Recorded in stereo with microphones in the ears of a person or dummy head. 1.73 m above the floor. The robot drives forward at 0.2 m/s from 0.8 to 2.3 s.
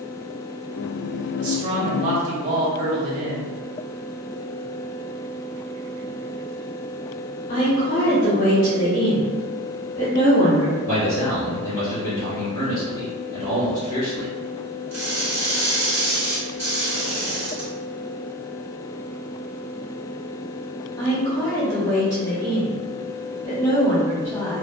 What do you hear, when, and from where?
1.4 s a man speaking: 40° right (ahead or behind), 0.9 m; by 3.5 s 45° right (ahead or behind), 0.9 m
7.5 s a woman speaking: 45° left (ahead or behind), 1.4 m
10.9 s a man speaking: 20° left (ahead or behind), 1.7 m
14.9 s crushing: 15° right (ahead or behind), 1.4 m
21.0 s a woman speaking: 15° left (ahead or behind), 1.5 m